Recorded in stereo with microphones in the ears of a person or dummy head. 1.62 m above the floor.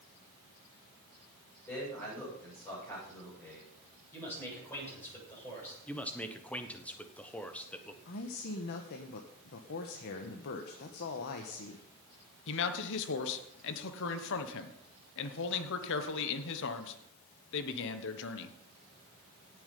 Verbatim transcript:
Then I looked and saw capital A. You must make acquaintance with the horse. You must make acquaintance with the horse that will... I see nothing but the horsehair and the birch. That's all I see. He mounted his horse and took her in front of him, and holding her carefully in his arms, they began their journey.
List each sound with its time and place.
1.7 s a man speaking: 10° left (ahead or behind), 7.5 m
4.1 s a man speaking: 15° left (ahead or behind), 7 m
5.9 s a man speaking: 10° left (ahead or behind), 1.3 m
8.1 s a man speaking: 55° left (ahead or behind), 1.1 m
12.5 s a man speaking: 70° left (ahead or behind), 1.2 m